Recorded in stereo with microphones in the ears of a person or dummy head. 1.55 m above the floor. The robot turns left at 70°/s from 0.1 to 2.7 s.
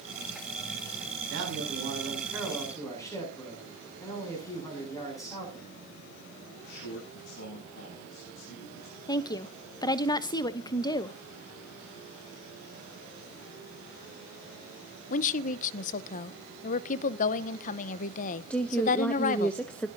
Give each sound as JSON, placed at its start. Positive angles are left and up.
{"t": 1.3, "sound": "a man speaking", "azimuth_deg": -100, "distance_m": 7.5}
{"t": 6.6, "sound": "a man speaking", "side_deg": 60, "distance_m": 9.0}
{"t": 9.1, "sound": "a woman speaking", "side_deg": 25, "distance_m": 0.8}
{"t": 15.1, "sound": "a woman speaking", "side_deg": 45, "distance_m": 0.8}
{"t": 18.5, "sound": "a woman speaking", "side_deg": 10, "distance_m": 0.7}